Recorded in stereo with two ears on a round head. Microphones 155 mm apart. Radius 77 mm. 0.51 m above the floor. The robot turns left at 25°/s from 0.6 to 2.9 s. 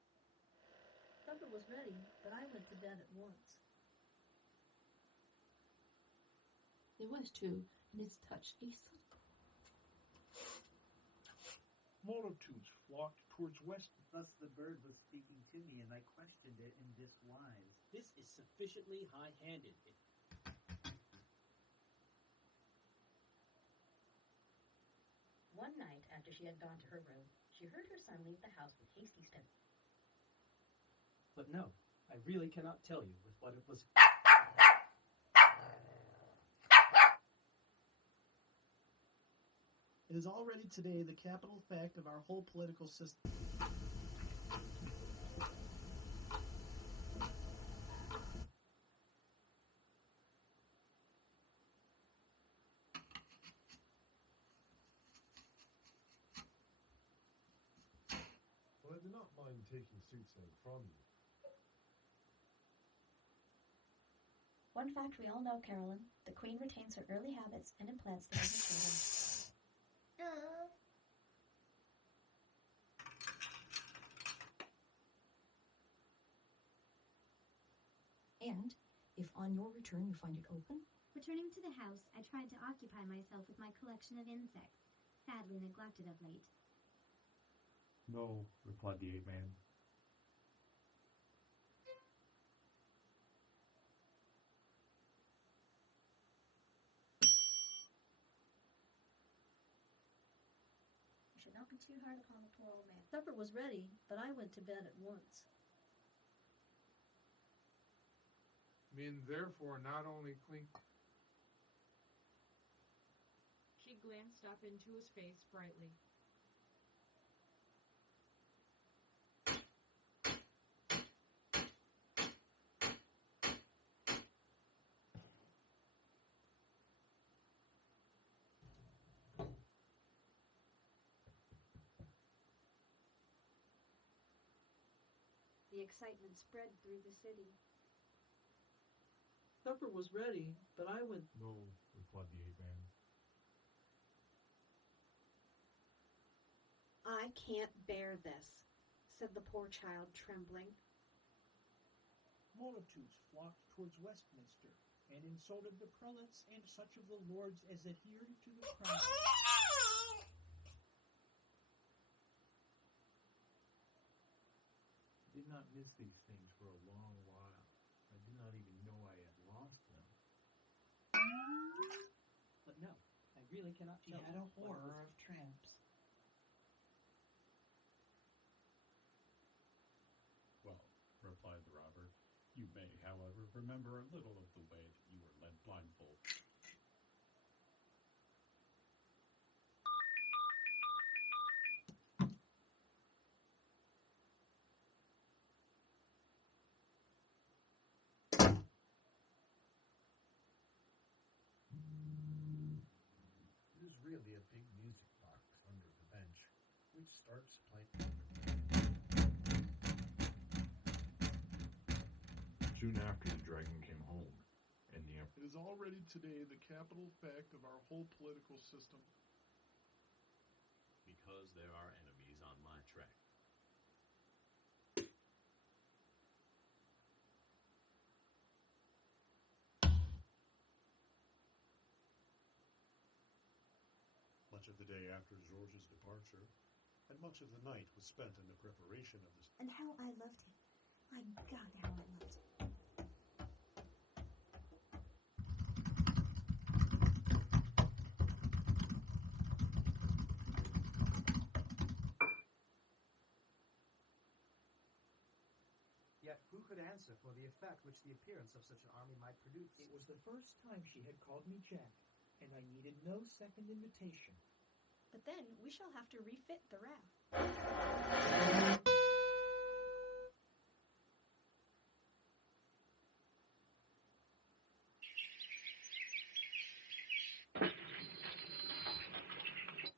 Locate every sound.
1.3 s a woman speaking: 130° right, 1.6 m; by 3.6 s 175° right, 1.6 m
7.0 s a woman speaking: 30° right (ahead or behind), 1.4 m
9.1 s a squeak: 30° left (ahead or behind), 1.0 m
12.0 s a man speaking: 10° left (ahead or behind), 0.8 m
14.1 s a man speaking: 15° right (ahead or behind), 1.5 m
17.9 s a man speaking: 20° right (ahead or behind), 0.8 m
20.3 s a zipper: 5° left (ahead or behind), 1.3 m
25.5 s a woman speaking: 10° left (ahead or behind), 1.9 m
31.4 s a man speaking: 30° left (ahead or behind), 1.7 m
34.0 s a dog barking: 55° left (ahead or behind), 0.6 m
40.1 s a man speaking: 25° right (ahead or behind), 0.8 m
43.2 s ticking: 20° left (ahead or behind), 0.8 m
52.9 s chopping: 55° right (ahead or behind), 0.6 m
58.8 s a man speaking: 25° left (ahead or behind), 2 m
61.4 s a cowbell: 10° left (ahead or behind), 2.5 m
64.8 s a woman speaking: 35° right (ahead or behind), 1.4 m
68.3 s a hiss: 45° left (ahead or behind), 0.5 m
70.2 s a child speaking: centre (ahead or behind), 0.8 m
73.0 s a dropped coin: 45° left (ahead or behind), 0.8 m
74.6 s a clap: 55° left (ahead or behind), 1.3 m
78.4 s a woman speaking: 5° left (ahead or behind), 1.6 m
81.2 s a woman speaking: 5° right (ahead or behind), 1.5 m
88.1 s a man speaking: 15° left (ahead or behind), 0.8 m
91.8 s a violin: 55° right (ahead or behind), 1.0 m
97.2 s a bell: 60° right (ahead or behind), 0.6 m
101.3 s a woman speaking: 60° right (ahead or behind), 1.2 m
103.1 s a woman speaking: centre (ahead or behind), 0.9 m
108.9 s a man speaking: centre (ahead or behind), 1.1 m
110.8 s a clink: 25° right (ahead or behind), 0.8 m
113.8 s a woman speaking: 40° left (ahead or behind), 1.5 m
119.5 s a gunshot: 50° right (ahead or behind), 1.4 m
125.1 s a gunshot: 45° left (ahead or behind), 2 m
128.6 s a doorbell: 40° left (ahead or behind), 1.4 m
131.3 s knocking: 60° right (ahead or behind), 0.9 m
135.7 s a woman speaking: 5° right (ahead or behind), 0.8 m
139.7 s a woman speaking: 30° left (ahead or behind), 0.9 m
141.3 s a man speaking: 20° left (ahead or behind), 2 m
147.0 s a woman speaking: 40° left (ahead or behind), 1.9 m
152.5 s a man speaking: 20° right (ahead or behind), 0.7 m
158.6 s a baby crying: 30° left (ahead or behind), 1.6 m
165.3 s a man speaking: 10° right (ahead or behind), 1.0 m
171.1 s a bell: 45° right (ahead or behind), 0.8 m
172.7 s a man speaking: 35° right (ahead or behind), 1.0 m
174.0 s a woman speaking: 35° right (ahead or behind), 1.3 m
180.6 s a man speaking: 35° left (ahead or behind), 2 m
186.2 s keys jangling: 55° left (ahead or behind), 1.0 m
189.8 s a ringtone: 25° left (ahead or behind), 0.6 m
191.9 s tape being pulled: 70° left (ahead or behind), 1.2 m
198.3 s a door slam: 25° left (ahead or behind), 0.8 m
201.7 s a phone buzzing: 15° left (ahead or behind), 1.9 m
203.7 s a man speaking: 10° left (ahead or behind), 2 m
207.9 s a rattle: 60° right (ahead or behind), 0.5 m
212.8 s a man speaking: 10° left (ahead or behind), 1.1 m
215.4 s a man speaking: 5° right (ahead or behind), 0.7 m
221.0 s a man speaking: 5° left (ahead or behind), 1.3 m
225.0 s a snare drum: 10° right (ahead or behind), 1.0 m
229.8 s a thud: 30° right (ahead or behind), 0.8 m
234.5 s a man speaking: 25° left (ahead or behind), 0.7 m
239.6 s a woman speaking: 20° left (ahead or behind), 0.6 m
241.4 s running footsteps: 10° right (ahead or behind), 0.9 m; by 245.2 s 25° left (ahead or behind), 1.5 m
245.4 s typing on a keyboard: 45° right (ahead or behind), 1.7 m
252.2 s a piano: 15° right (ahead or behind), 0.6 m
256.2 s a man speaking: 15° right (ahead or behind), 1.7 m
259.8 s a man speaking: 35° right (ahead or behind), 1.1 m
265.1 s a woman speaking: centre (ahead or behind), 0.7 m
267.3 s a blender: 10° left (ahead or behind), 1.8 m
268.9 s a guitar: 75° right (ahead or behind), 0.7 m
275.0 s a bird: 45° right (ahead or behind), 0.6 m
277.6 s a squeak: 60° right (ahead or behind), 0.6 m